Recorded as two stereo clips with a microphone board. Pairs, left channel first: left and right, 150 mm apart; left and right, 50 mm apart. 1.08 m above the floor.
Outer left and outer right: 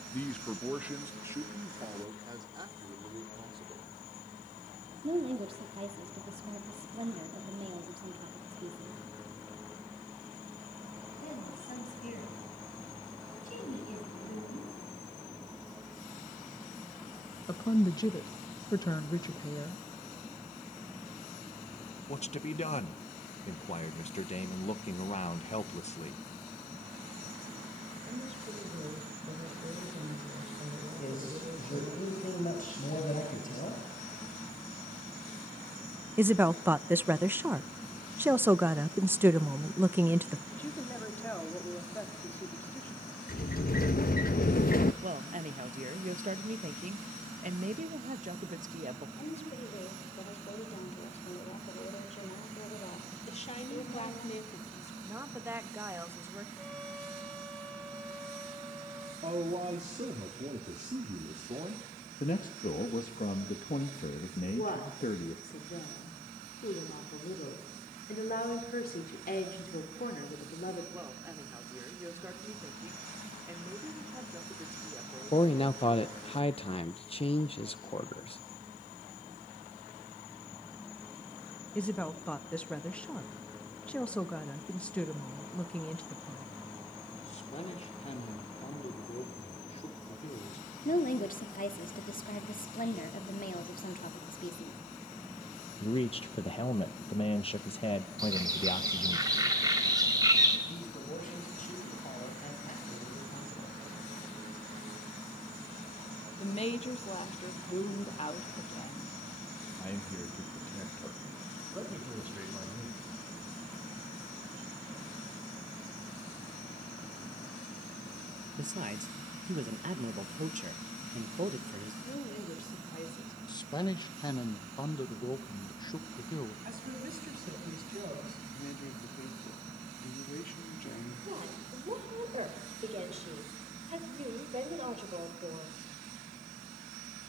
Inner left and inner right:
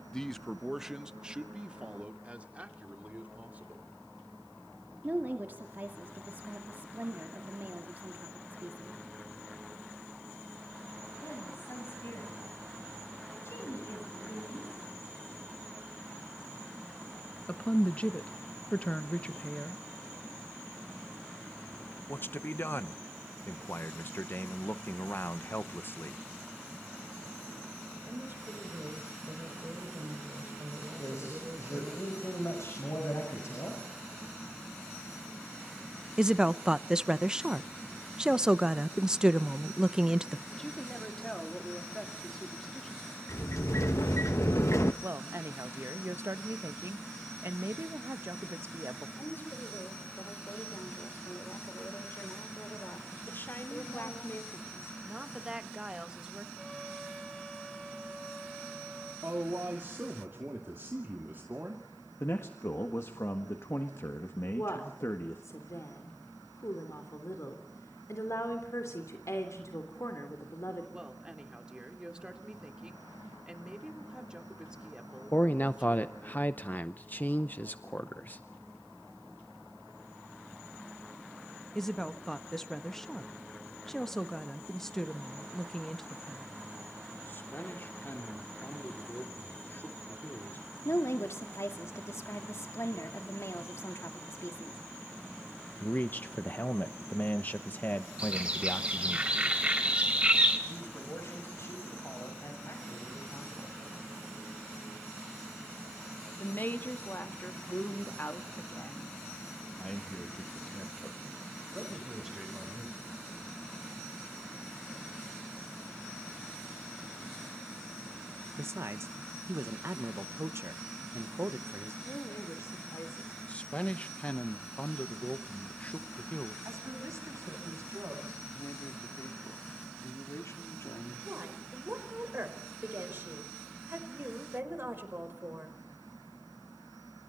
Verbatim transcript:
These proportions should be followed as accurately as possible. No language suffices to describe the splendor of the males of some tropical species. Oh, so sweet. Upon the gibbet, returned Richard Hare. What's to be done? Inquired Mister Damon, looking around helplessly. Isabel thought this rather sharp. She also got up and stood a moment, looking into the... But you can never tell what will affect the superstition. Well, anyhow, dear, you've started me thinking, and maybe we'll have Jakubitsky up before. Not that that Giles is working. Oh, I so much wanted to see you, Miss Thorne. The next bill was from the twenty-third of May well, to the thirtieth. Said well, cooling off a little, and allowing Percy to edge into a corner with a beloved. Well, anyhow, dear, you have started me thinking, and maybe we'll have Jakubitsky up. Ori now thought it high time to change his quarters. Isabel thought this rather sharp. She also got up and stood a moment, looking into the park. No language suffices to describe the splendor of the males of some tropical species. He reached for the helmet. The man shook his head, pointing to the oxygen. The Major's laughter boomed out again. I am here to protect her. Let me illustrate my meaning. Besides, he was an admirable poacher and quoted for his Spanish cannon thundered the rope and shook the hill. As the distance of these dwarves murdered the faithful, the Eurasian John. Why, what on earth, began she, had you read an Archibald for?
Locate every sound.
0.1 s a man speaking: 15° left (ahead or behind), 0.7 m; by 3.9 s 35° right (ahead or behind), 3 m
5.0 s a woman speaking: 40° right (ahead or behind), 2.5 m
11.2 s a woman speaking: 60° left (ahead or behind), 8 m
17.5 s a woman speaking: 25° left (ahead or behind), 0.9 m
22.1 s a man speaking: 45° left (ahead or behind), 1.0 m
28.0 s a woman speaking: 45° right (ahead or behind), 5.5 m
31.0 s a man speaking: 65° left (ahead or behind), 5.5 m
36.2 s a woman speaking: 15° right (ahead or behind), 0.6 m
40.5 s a woman speaking: 10° left (ahead or behind), 2.5 m
43.3 s a sliding door: 75° left (ahead or behind), 0.7 m
45.0 s a woman speaking: 55° right (ahead or behind), 1.1 m
49.2 s a woman speaking: 50° left (ahead or behind), 4 m
53.3 s a woman speaking: 45° left (ahead or behind), 2.5 m
55.0 s a woman speaking: 15° right (ahead or behind), 1.3 m
56.5 s a trumpet: centre (ahead or behind), 9.5 m
59.2 s a man speaking: 50° right (ahead or behind), 2.5 m
62.2 s a man speaking: 60° left (ahead or behind), 1.7 m
64.4 s a woman speaking: 85° left, 3 m
70.9 s a woman speaking: 15° right (ahead or behind), 3 m
75.3 s a man speaking: 40° left (ahead or behind), 0.7 m
81.8 s a woman speaking: 10° left (ahead or behind), 1.1 m
87.3 s a man speaking: 45° left (ahead or behind), 2.5 m
90.8 s a woman speaking: 65° left (ahead or behind), 2.5 m
95.8 s a man speaking: 40° left (ahead or behind), 0.8 m
98.2 s a bird: 25° right (ahead or behind), 4.5 m
100.7 s a man speaking: 60° left (ahead or behind), 6.5 m
106.4 s a woman speaking: 45° left (ahead or behind), 1.6 m
109.8 s a man speaking: 10° left (ahead or behind), 1.6 m
111.7 s a man speaking: 10° right (ahead or behind), 4.5 m
118.6 s a man speaking: 55° right (ahead or behind), 1.1 m
122.0 s a woman speaking: 70° left (ahead or behind), 3 m
123.5 s a man speaking: 25° left (ahead or behind), 1.1 m
126.7 s a woman speaking: 75° right (ahead or behind), 6.5 m
128.5 s a man speaking: 75° left (ahead or behind), 3 m
131.2 s a woman speaking: 45° right (ahead or behind), 4.5 m